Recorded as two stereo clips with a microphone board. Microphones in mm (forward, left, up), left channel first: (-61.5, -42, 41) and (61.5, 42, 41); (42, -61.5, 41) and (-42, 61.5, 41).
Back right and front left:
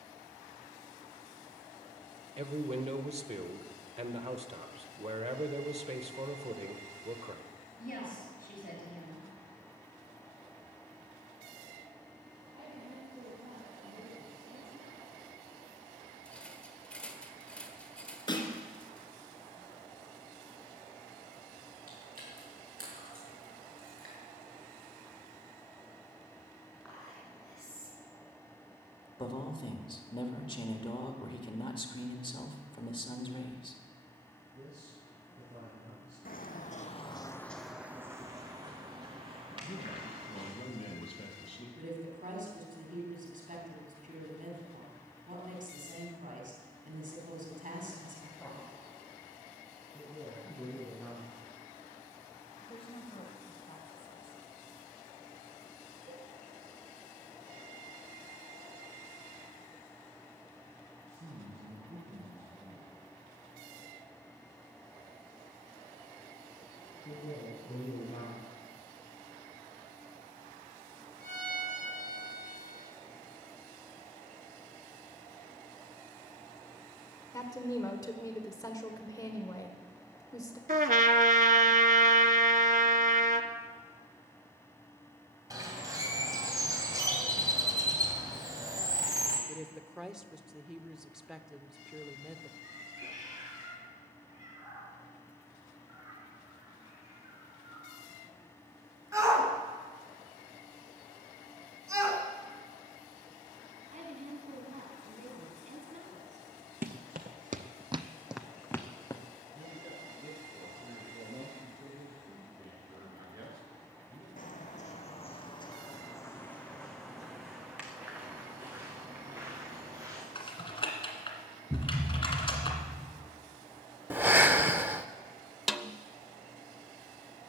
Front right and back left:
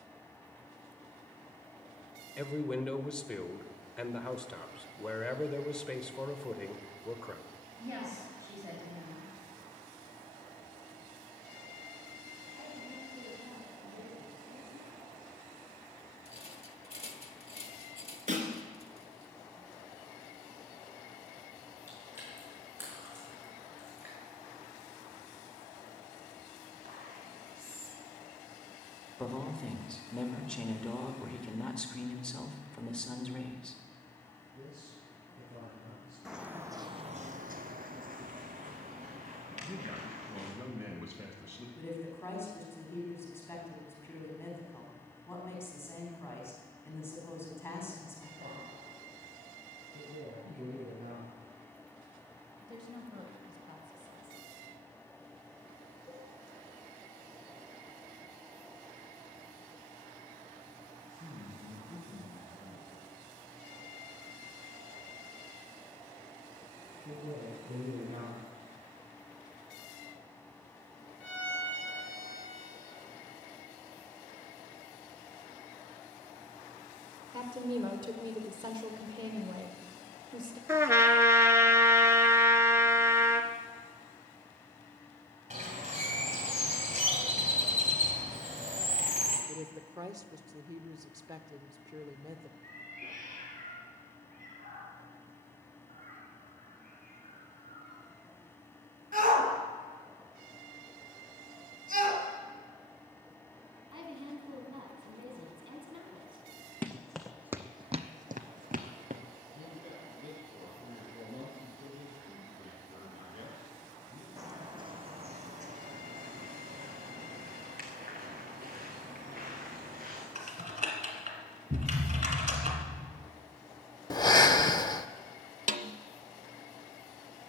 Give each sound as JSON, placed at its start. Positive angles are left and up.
{"t": 2.4, "sound": "a man speaking", "azimuth_deg": 25, "distance_m": 1.1}
{"t": 7.8, "sound": "a woman speaking", "azimuth_deg": -170, "distance_m": 6.5}
{"t": 12.5, "sound": "a woman speaking", "azimuth_deg": 95, "distance_m": 7.0}
{"t": 16.2, "sound": "a rattle", "azimuth_deg": -65, "distance_m": 1.4}
{"t": 18.3, "sound": "a snare drum", "azimuth_deg": 155, "distance_m": 2.0}
{"t": 21.9, "sound": "chewing", "azimuth_deg": 50, "distance_m": 6.0}
{"t": 26.9, "sound": "whispering", "azimuth_deg": 130, "distance_m": 4.0}
{"t": 29.2, "sound": "a man speaking", "azimuth_deg": -135, "distance_m": 1.7}
{"t": 34.5, "sound": "a man speaking", "azimuth_deg": 80, "distance_m": 4.5}
{"t": 36.2, "sound": "footsteps", "azimuth_deg": -150, "distance_m": 1.4}
{"t": 39.5, "sound": "a man speaking", "azimuth_deg": -170, "distance_m": 2.0}
{"t": 41.8, "sound": "a woman speaking", "azimuth_deg": 15, "distance_m": 3.0}
{"t": 48.4, "sound": "laughter", "azimuth_deg": 135, "distance_m": 2.5}
{"t": 49.9, "sound": "a man speaking", "azimuth_deg": 125, "distance_m": 3.5}
{"t": 52.6, "sound": "a woman speaking", "azimuth_deg": 175, "distance_m": 2.5}
{"t": 56.1, "sound": "a cowbell", "azimuth_deg": -5, "distance_m": 2.5}
{"t": 61.1, "sound": "a man speaking", "azimuth_deg": 55, "distance_m": 3.5}
{"t": 67.0, "sound": "a man speaking", "azimuth_deg": 165, "distance_m": 3.5}
{"t": 71.2, "sound": "a violin", "azimuth_deg": 25, "distance_m": 7.5}
{"t": 77.3, "sound": "a woman speaking", "azimuth_deg": 165, "distance_m": 1.4}
{"t": 80.7, "sound": "a trumpet", "azimuth_deg": 55, "distance_m": 1.0}
{"t": 85.5, "sound": "a bird", "azimuth_deg": 100, "distance_m": 2.5}
{"t": 89.5, "sound": "a woman speaking", "azimuth_deg": 115, "distance_m": 0.8}
{"t": 92.6, "sound": "a cat meowing", "azimuth_deg": 100, "distance_m": 3.0}
{"t": 99.1, "sound": "a shout", "azimuth_deg": 105, "distance_m": 3.5}
{"t": 103.9, "sound": "a woman speaking", "azimuth_deg": 70, "distance_m": 3.0}
{"t": 106.8, "sound": "running footsteps", "azimuth_deg": 25, "distance_m": 1.4}
{"t": 109.5, "sound": "a man speaking", "azimuth_deg": 100, "distance_m": 7.0}
{"t": 114.4, "sound": "footsteps", "azimuth_deg": -170, "distance_m": 1.7}
{"t": 120.3, "sound": "typing on a keyboard", "azimuth_deg": 160, "distance_m": 2.0}
{"t": 121.7, "sound": "a thud", "azimuth_deg": 115, "distance_m": 1.5}
{"t": 124.1, "sound": "breathing", "azimuth_deg": -30, "distance_m": 0.6}
{"t": 125.7, "sound": "a snare drum", "azimuth_deg": 125, "distance_m": 0.6}